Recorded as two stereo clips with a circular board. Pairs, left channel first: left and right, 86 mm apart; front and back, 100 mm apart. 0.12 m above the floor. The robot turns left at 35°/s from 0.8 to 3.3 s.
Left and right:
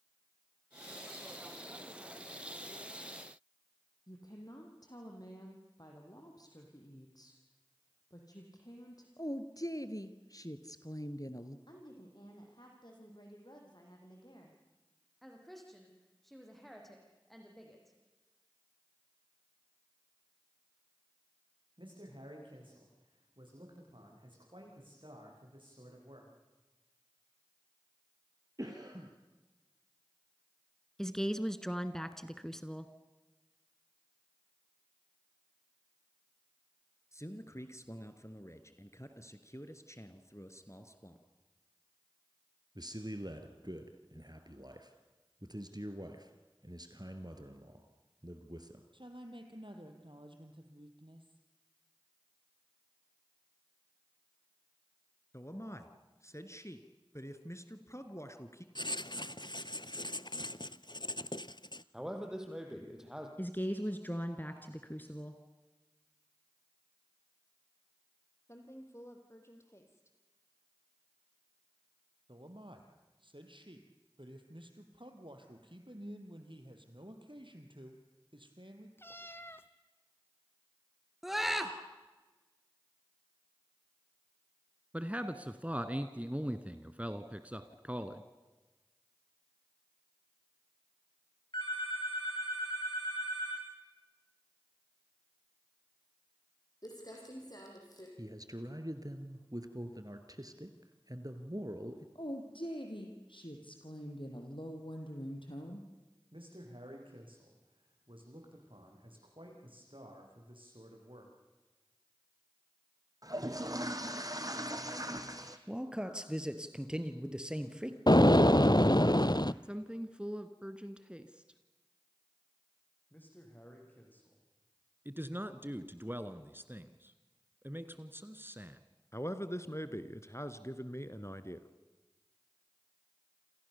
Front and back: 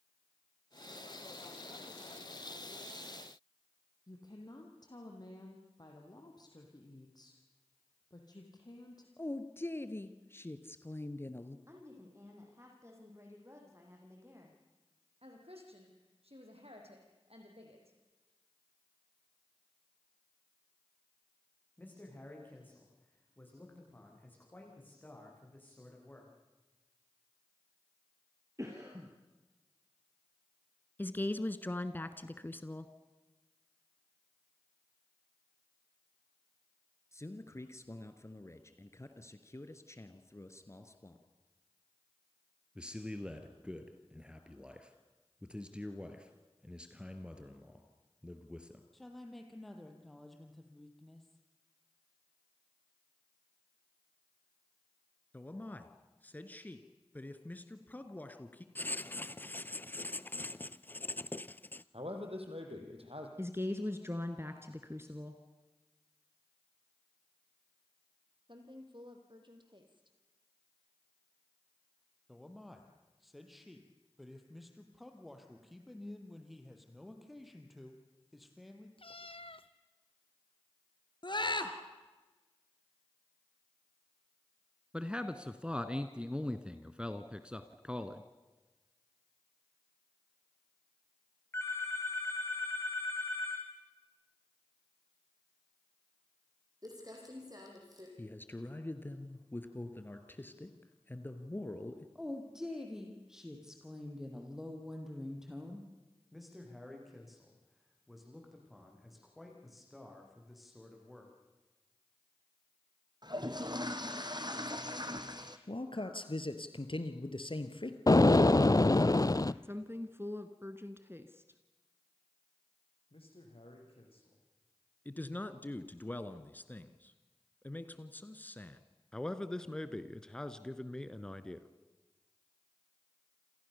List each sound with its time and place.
4.1 s a woman speaking: 45° left, 4.5 m
9.2 s a woman speaking: 60° left, 1.6 m
11.7 s a woman speaking: 120° left, 7 m
15.2 s a woman speaking: 175° left, 6 m
21.8 s a man speaking: 70° right, 9 m
28.6 s a cough: 130° right, 3 m
31.0 s a woman speaking: 15° left, 1.3 m
37.1 s a man speaking: 50° left, 2 m
42.8 s a man speaking: 100° right, 2.5 m
48.9 s a woman speaking: 90° right, 3.5 m
55.3 s a man speaking: 65° left, 2.0 m
58.8 s writing: 70° left, 0.7 m
61.9 s a man speaking: 175° right, 4.5 m
63.4 s a woman speaking: 140° left, 1.5 m
68.5 s a woman speaking: 145° left, 4 m
72.3 s a man speaking: 90° right, 3.5 m
79.0 s a cat meowing: 25° left, 1.0 m
81.2 s a scream: 5° right, 1.8 m
84.9 s a man speaking: 125° right, 1.1 m
91.5 s a phone ringing: 65° left, 5 m
96.8 s crumpling: 130° left, 6 m
98.2 s a man speaking: 65° right, 2.5 m
102.2 s a woman speaking: 95° left, 4.5 m
106.3 s a man speaking: 90° right, 7 m
113.2 s a toilet flushing: 135° right, 1.8 m
115.7 s a man speaking: 10° right, 2.5 m
118.1 s an explosion: 50° left, 0.6 m
119.6 s a woman speaking: 155° right, 1.3 m
123.1 s a man speaking: 20° left, 7 m
125.0 s a man speaking: 55° right, 1.4 m
129.1 s a man speaking: 80° left, 1.3 m